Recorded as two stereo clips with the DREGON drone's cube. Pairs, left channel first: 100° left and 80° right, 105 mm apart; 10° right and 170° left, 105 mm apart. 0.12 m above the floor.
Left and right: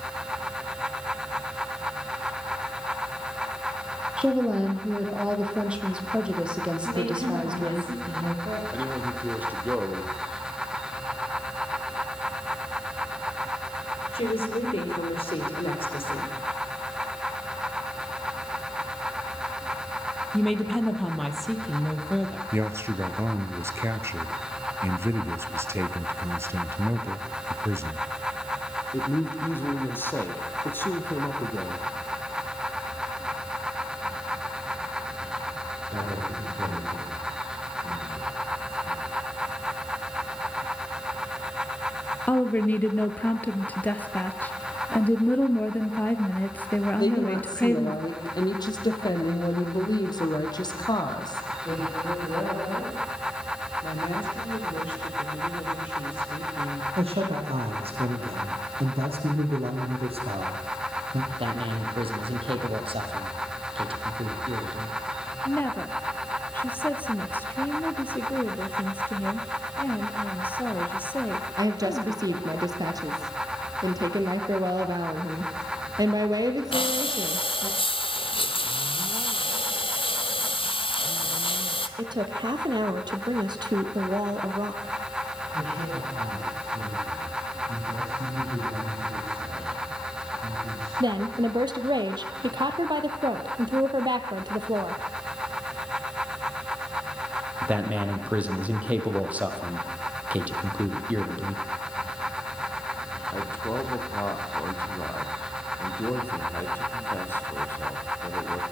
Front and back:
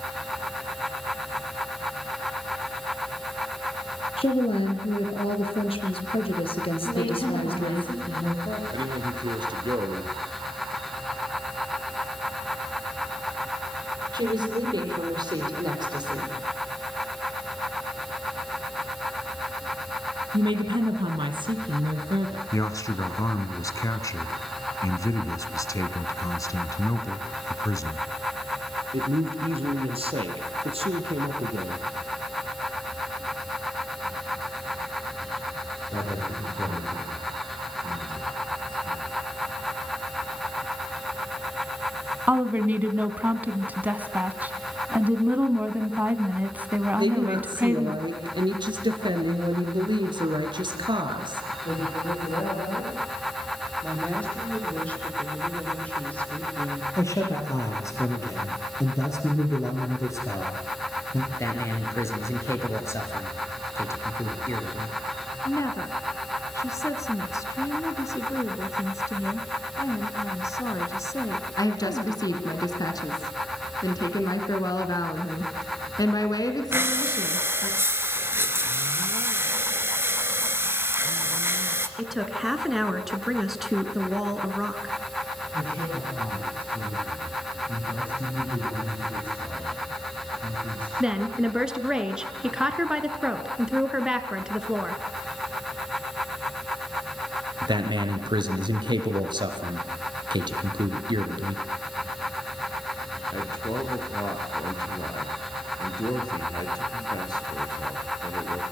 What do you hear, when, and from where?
4.2 s a woman speaking: straight ahead, 3 m
6.8 s a woman speaking: 45° right, 8 m
8.7 s a man speaking: 155° right, 2.5 m
14.1 s a woman speaking: 125° left, 5 m
20.3 s a woman speaking: 170° right, 1.9 m
22.5 s a man speaking: 35° right, 1.3 m
28.9 s a man speaking: 170° left, 3 m
35.9 s a man speaking: 50° right, 7.5 m
42.3 s a woman speaking: 130° left, 1.1 m
47.0 s a woman speaking: 140° left, 3 m
51.6 s a man speaking: 10° left, 9 m
53.8 s a woman speaking: 65° left, 5.5 m
57.0 s a man speaking: 70° right, 3 m
61.3 s a man speaking: 70° right, 3 m
65.5 s a woman speaking: 35° left, 1.5 m
71.6 s a woman speaking: 45° right, 1.8 m
76.7 s breathing: 105° left, 1.5 m
82.0 s a woman speaking: 105° right, 1.7 m
85.5 s a man speaking: 80° right, 7 m
91.0 s a woman speaking: 110° right, 1.7 m
97.6 s a man speaking: 155° right, 2.5 m
103.3 s a man speaking: 35° left, 3 m